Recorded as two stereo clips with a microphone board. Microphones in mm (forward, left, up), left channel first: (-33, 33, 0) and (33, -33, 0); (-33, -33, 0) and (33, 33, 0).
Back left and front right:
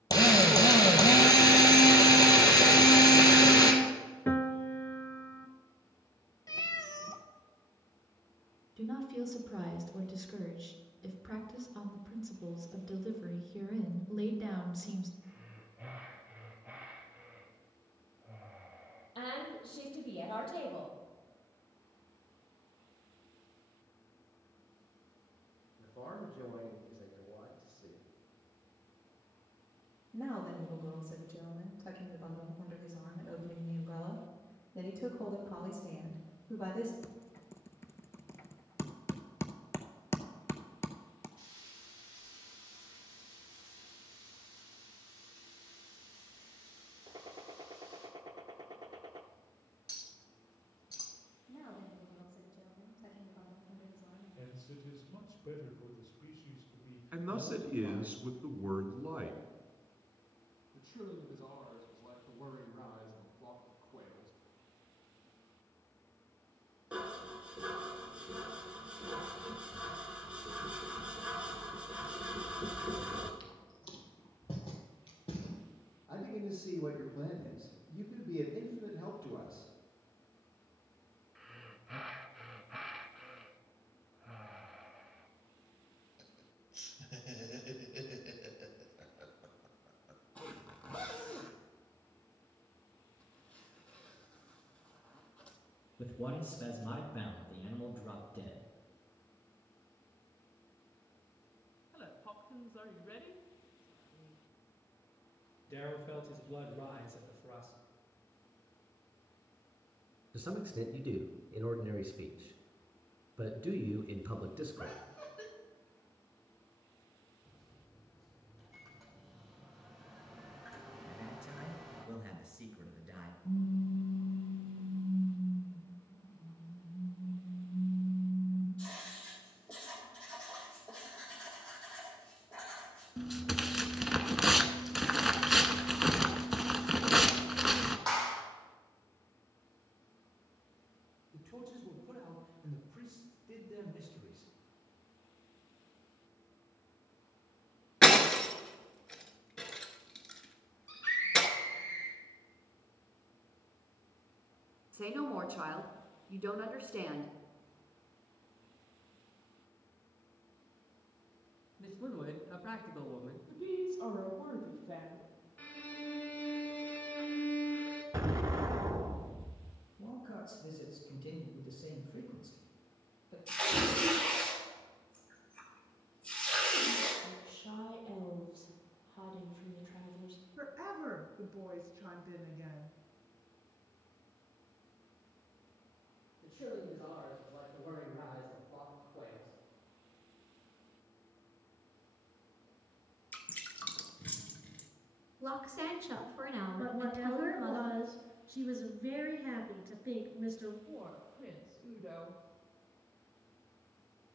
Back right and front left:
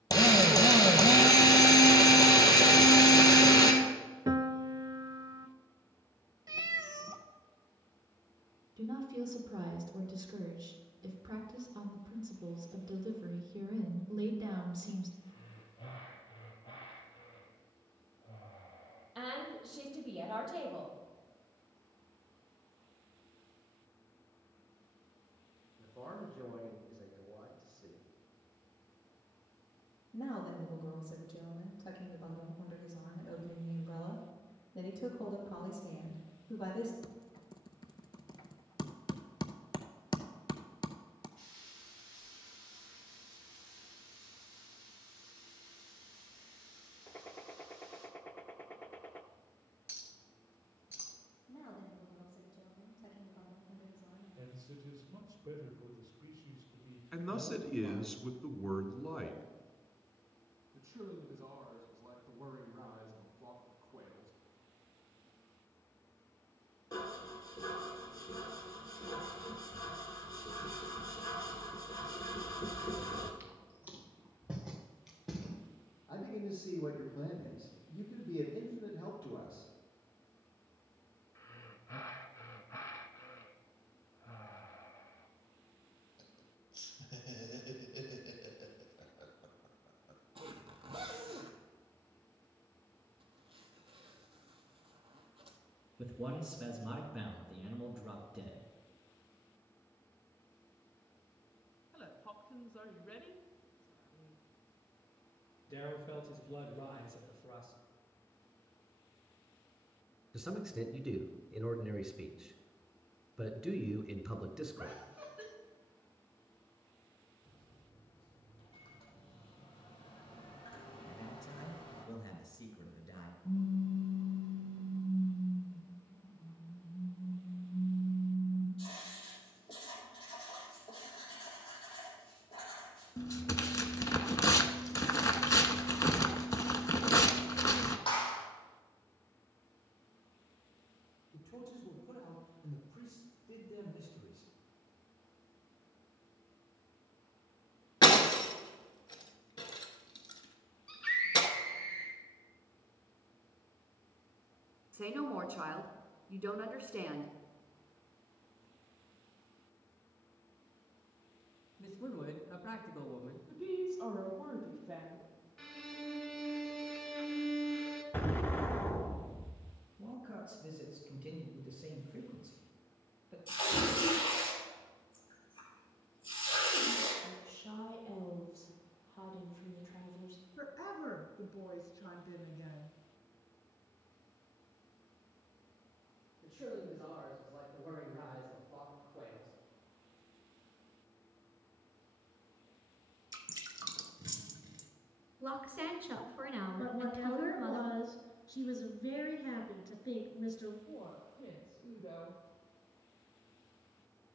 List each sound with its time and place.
0.1 s a drill: straight behind, 1.4 m
4.3 s a piano: 75° left, 0.5 m
6.5 s a cat meowing: 90° left, 0.6 m
8.8 s a woman speaking: 45° left, 1.8 m
15.2 s breathing: 115° right, 3.5 m
19.1 s a woman speaking: 130° left, 4.5 m
25.8 s a man speaking: 155° left, 4 m
30.1 s a woman speaking: 165° right, 4.5 m
37.0 s typing on a keyboard: 165° right, 0.5 m
41.4 s frying: 160° left, 5 m
47.1 s a gunshot: 70° right, 0.7 m
49.9 s a clink: 105° left, 1.8 m
51.5 s a woman speaking: 175° right, 5 m
54.4 s a man speaking: 90° left, 2.5 m
57.1 s a man speaking: 55° right, 1.1 m
60.7 s a man speaking: 105° left, 3.5 m
66.9 s dishes clattering: 115° right, 1.3 m
73.4 s footsteps: 110° left, 2.5 m; by 75.5 s 140° left, 3.5 m
76.1 s a man speaking: 175° right, 4 m
81.3 s breathing: 130° right, 0.6 m
86.2 s laughter: 120° right, 2.5 m
90.3 s a zipper: 60° left, 1.2 m
96.0 s a man speaking: 115° left, 1.8 m
101.9 s a woman speaking: 170° left, 1.2 m
105.7 s a man speaking: 175° right, 3 m
110.3 s a man speaking: 30° right, 1.1 m
114.8 s laughter: 90° left, 1.8 m
117.5 s a microwave: 135° right, 3.5 m
121.0 s a man speaking: 120° right, 2 m
123.5 s a pop: 145° left, 2.5 m
128.8 s writing: 145° right, 4 m
133.2 s tearing paper: 130° right, 0.7 m
138.1 s a clap: 140° right, 4.5 m
141.3 s a man speaking: 135° right, 2.5 m
148.0 s breaking glass: 145° right, 1.0 m
150.9 s a scream: 160° left, 1.3 m
154.9 s a woman speaking: straight ahead, 1.1 m
161.8 s a man speaking: 155° right, 1.6 m
163.5 s a woman speaking: 130° left, 4 m
165.6 s a violin: 155° left, 1.1 m
168.1 s an explosion: 80° right, 0.8 m
170.0 s a man speaking: 120° left, 3.5 m
173.5 s tearing paper: 145° right, 2.5 m
177.2 s a woman speaking: 165° left, 4 m
180.6 s a woman speaking: 100° right, 1.9 m
186.4 s a man speaking: 135° left, 5.5 m
193.3 s dripping: 70° left, 0.9 m
195.4 s a woman speaking: 10° right, 1.2 m
196.8 s a woman speaking: 105° right, 2.5 m
200.9 s a woman speaking: 125° right, 3 m